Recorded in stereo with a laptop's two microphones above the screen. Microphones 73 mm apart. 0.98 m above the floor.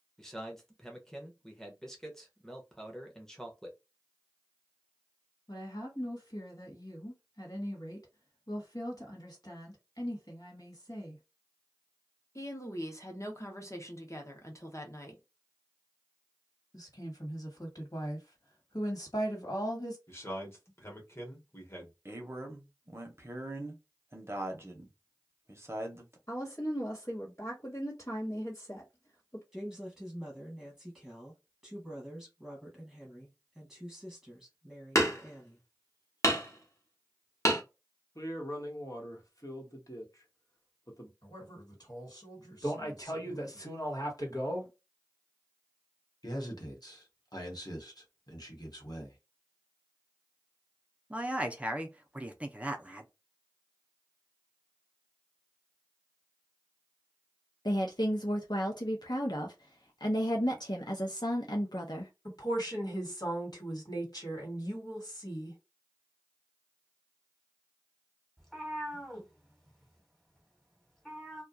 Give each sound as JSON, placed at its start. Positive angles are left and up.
{"t": 0.2, "sound": "a man speaking", "side_deg": 5, "distance_m": 0.6}
{"t": 5.5, "sound": "a woman speaking", "side_deg": 55, "distance_m": 1.8}
{"t": 12.3, "sound": "a woman speaking", "side_deg": 40, "distance_m": 0.8}
{"t": 16.7, "sound": "a woman speaking", "side_deg": 55, "distance_m": 1.7}
{"t": 20.1, "sound": "a man speaking", "side_deg": 35, "distance_m": 1.0}
{"t": 22.1, "sound": "a man speaking", "side_deg": -35, "distance_m": 0.7}
{"t": 26.3, "sound": "a woman speaking", "side_deg": 40, "distance_m": 1.3}
{"t": 29.5, "sound": "a woman speaking", "side_deg": 0, "distance_m": 0.8}
{"t": 35.0, "sound": "hammering", "side_deg": 45, "distance_m": 0.8}
{"t": 38.1, "sound": "a man speaking", "side_deg": 50, "distance_m": 1.3}
{"t": 41.2, "sound": "a man speaking", "side_deg": 65, "distance_m": 1.6}
{"t": 42.6, "sound": "a man speaking", "side_deg": 55, "distance_m": 1.4}
{"t": 46.2, "sound": "a man speaking", "side_deg": 65, "distance_m": 1.1}
{"t": 51.1, "sound": "a man speaking", "side_deg": -20, "distance_m": 0.6}
{"t": 57.6, "sound": "a woman speaking", "side_deg": 70, "distance_m": 0.5}
{"t": 62.2, "sound": "a woman speaking", "side_deg": 60, "distance_m": 1.5}
{"t": 68.4, "sound": "a cat meowing", "side_deg": 5, "distance_m": 1.5}